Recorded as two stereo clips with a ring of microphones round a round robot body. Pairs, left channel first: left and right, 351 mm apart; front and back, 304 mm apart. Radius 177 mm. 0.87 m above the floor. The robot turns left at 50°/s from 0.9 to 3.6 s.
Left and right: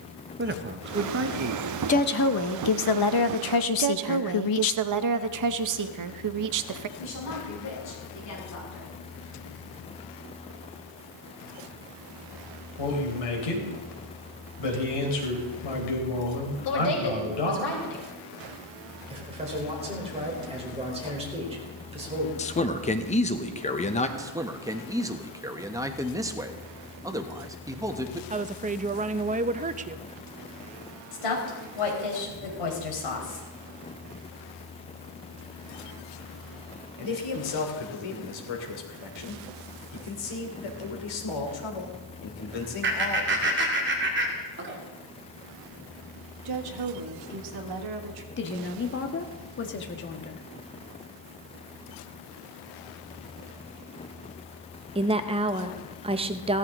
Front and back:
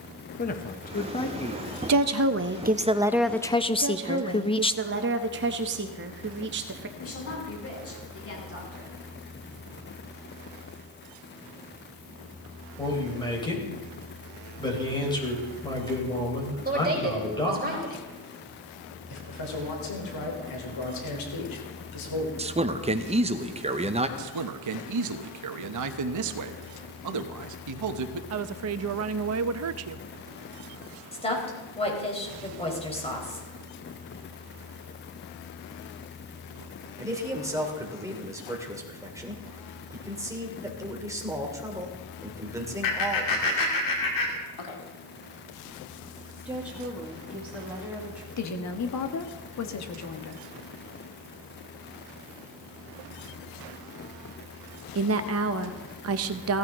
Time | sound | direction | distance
0.4 | a man speaking | 50° right | 1.0 m
1.9 | a woman speaking | 160° left | 0.8 m
3.8 | a woman speaking | 125° right | 0.8 m
7.0 | a woman speaking | 45° left | 7.5 m
12.8 | a man speaking | 75° left | 4 m
16.6 | a woman speaking | 120° left | 4.5 m
19.1 | a man speaking | 15° right | 3.5 m
22.4 | a man speaking | 135° left | 0.9 m
24.2 | a man speaking | 170° right | 1.0 m
28.3 | a woman speaking | 155° right | 0.5 m
31.1 | a woman speaking | 70° left | 4 m
37.0 | a man speaking | 100° left | 2.5 m
42.8 | laughter | 30° right | 2 m
46.5 | a woman speaking | 95° right | 1.7 m
48.4 | a woman speaking | 30° left | 1.4 m
55.0 | a woman speaking | 160° right | 0.7 m